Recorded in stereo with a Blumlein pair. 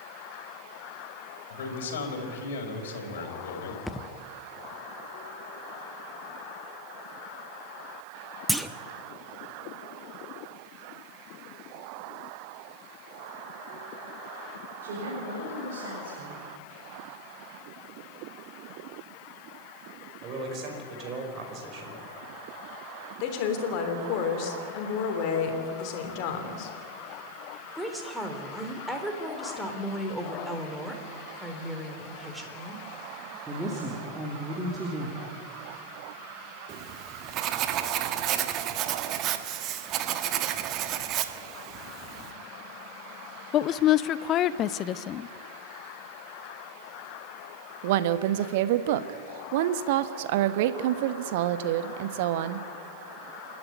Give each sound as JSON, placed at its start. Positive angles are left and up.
{"t": 1.5, "sound": "a man speaking", "azimuth_deg": 55, "distance_m": 4.0}
{"t": 3.9, "sound": "a thud", "azimuth_deg": 5, "distance_m": 1.0}
{"t": 8.5, "sound": "a clunk", "azimuth_deg": 0, "distance_m": 0.9}
{"t": 14.8, "sound": "a woman speaking", "azimuth_deg": -55, "distance_m": 5.0}
{"t": 20.2, "sound": "a man speaking", "azimuth_deg": -35, "distance_m": 5.0}
{"t": 23.2, "sound": "a woman speaking", "azimuth_deg": 45, "distance_m": 3.0}
{"t": 27.8, "sound": "a woman speaking", "azimuth_deg": 0, "distance_m": 3.5}
{"t": 33.5, "sound": "a woman speaking", "azimuth_deg": -10, "distance_m": 3.0}
{"t": 36.7, "sound": "writing", "azimuth_deg": -35, "distance_m": 1.3}
{"t": 43.5, "sound": "a woman speaking", "azimuth_deg": 30, "distance_m": 0.6}
{"t": 47.8, "sound": "a woman speaking", "azimuth_deg": -50, "distance_m": 1.1}